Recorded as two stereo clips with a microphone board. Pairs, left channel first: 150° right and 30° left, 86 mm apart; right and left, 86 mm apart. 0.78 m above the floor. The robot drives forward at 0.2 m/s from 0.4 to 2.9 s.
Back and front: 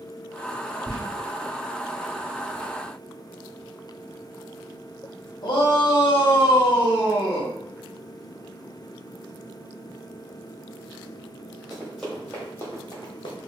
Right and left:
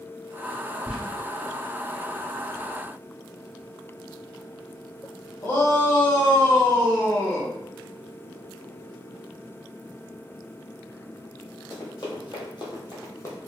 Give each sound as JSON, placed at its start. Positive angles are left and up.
{"t": 0.9, "sound": "a squeak", "azimuth_deg": 175, "distance_m": 1.3}
{"t": 5.4, "sound": "a shout", "azimuth_deg": -145, "distance_m": 0.9}
{"t": 11.7, "sound": "running footsteps", "azimuth_deg": -55, "distance_m": 1.9}